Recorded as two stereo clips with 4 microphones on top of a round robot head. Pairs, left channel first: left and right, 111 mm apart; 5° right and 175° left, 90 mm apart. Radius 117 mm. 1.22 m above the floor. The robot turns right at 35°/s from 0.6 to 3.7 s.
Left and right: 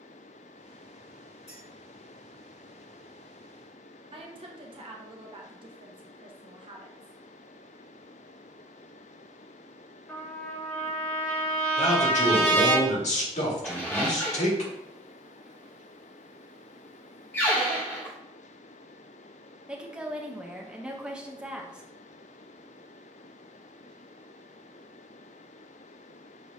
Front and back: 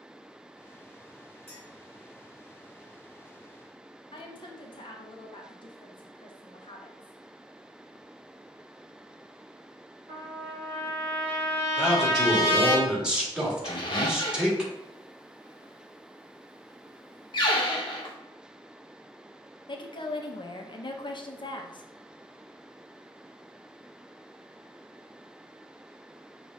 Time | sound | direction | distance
1.5 | a clink | 55° left | 2.5 m
4.1 | a woman speaking | 45° right | 0.8 m
10.1 | a trumpet | 165° left | 1.5 m
11.8 | a man speaking | 90° left | 2 m
13.6 | a squeak | 15° left | 0.6 m
19.7 | a woman speaking | 10° right | 0.8 m